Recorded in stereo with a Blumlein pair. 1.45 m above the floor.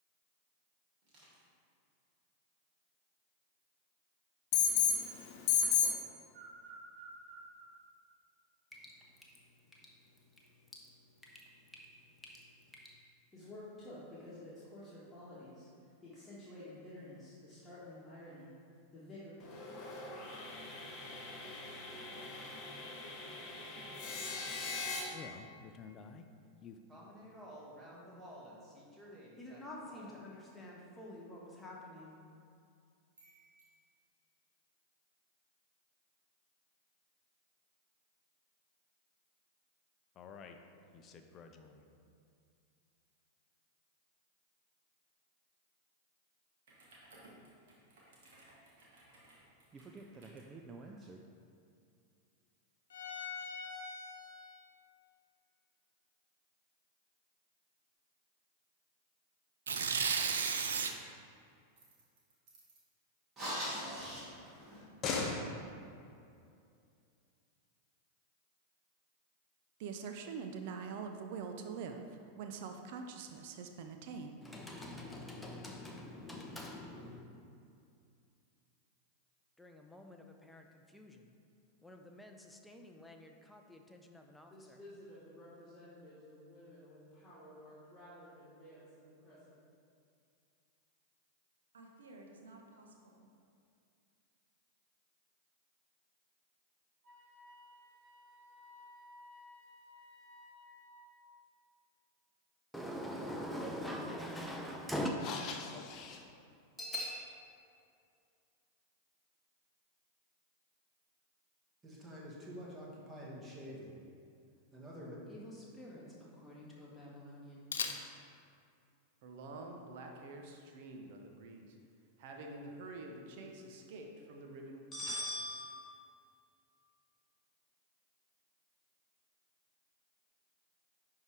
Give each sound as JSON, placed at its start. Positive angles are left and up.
{"t": 1.0, "sound": "crushing", "azimuth_deg": -40, "distance_m": 3.0}
{"t": 4.5, "sound": "an alarm", "azimuth_deg": 45, "distance_m": 0.8}
{"t": 6.3, "sound": "a bird", "azimuth_deg": -45, "distance_m": 2.0}
{"t": 8.7, "sound": "dripping", "azimuth_deg": 5, "distance_m": 1.1}
{"t": 13.3, "sound": "a man speaking", "azimuth_deg": 10, "distance_m": 1.8}
{"t": 19.4, "sound": "sawing", "azimuth_deg": 30, "distance_m": 1.5}
{"t": 25.1, "sound": "a man speaking", "azimuth_deg": 30, "distance_m": 0.6}
{"t": 26.9, "sound": "a woman speaking", "azimuth_deg": -15, "distance_m": 2.0}
{"t": 29.4, "sound": "a woman speaking", "azimuth_deg": 10, "distance_m": 1.7}
{"t": 33.2, "sound": "a chime", "azimuth_deg": -70, "distance_m": 2.5}
{"t": 40.1, "sound": "a man speaking", "azimuth_deg": 30, "distance_m": 0.7}
{"t": 46.7, "sound": "typing on a keyboard", "azimuth_deg": -55, "distance_m": 1.8}
{"t": 49.7, "sound": "a man speaking", "azimuth_deg": -20, "distance_m": 0.5}
{"t": 52.9, "sound": "a violin", "azimuth_deg": 65, "distance_m": 1.0}
{"t": 59.7, "sound": "tearing paper", "azimuth_deg": -65, "distance_m": 0.5}
{"t": 61.8, "sound": "keys jangling", "azimuth_deg": -50, "distance_m": 1.6}
{"t": 63.4, "sound": "breathing", "azimuth_deg": -25, "distance_m": 3.0}
{"t": 65.0, "sound": "a door slam", "azimuth_deg": 30, "distance_m": 1.1}
{"t": 69.8, "sound": "a woman speaking", "azimuth_deg": -50, "distance_m": 0.5}
{"t": 74.4, "sound": "typing on a keyboard", "azimuth_deg": 0, "distance_m": 0.9}
{"t": 79.6, "sound": "a woman speaking", "azimuth_deg": 5, "distance_m": 0.7}
{"t": 84.5, "sound": "a woman speaking", "azimuth_deg": 10, "distance_m": 2.0}
{"t": 91.7, "sound": "a woman speaking", "azimuth_deg": -65, "distance_m": 1.1}
{"t": 97.0, "sound": "a flute", "azimuth_deg": -50, "distance_m": 1.4}
{"t": 102.7, "sound": "a sliding door", "azimuth_deg": 0, "distance_m": 0.7}
{"t": 105.2, "sound": "breathing", "azimuth_deg": 35, "distance_m": 0.7}
{"t": 106.8, "sound": "a bell", "azimuth_deg": 0, "distance_m": 1.4}
{"t": 111.8, "sound": "a man speaking", "azimuth_deg": -20, "distance_m": 2.0}
{"t": 115.3, "sound": "a woman speaking", "azimuth_deg": -5, "distance_m": 1.8}
{"t": 117.7, "sound": "a camera shutter", "azimuth_deg": 65, "distance_m": 0.5}
{"t": 119.2, "sound": "a man speaking", "azimuth_deg": -50, "distance_m": 1.0}
{"t": 124.9, "sound": "a bell", "azimuth_deg": 15, "distance_m": 2.5}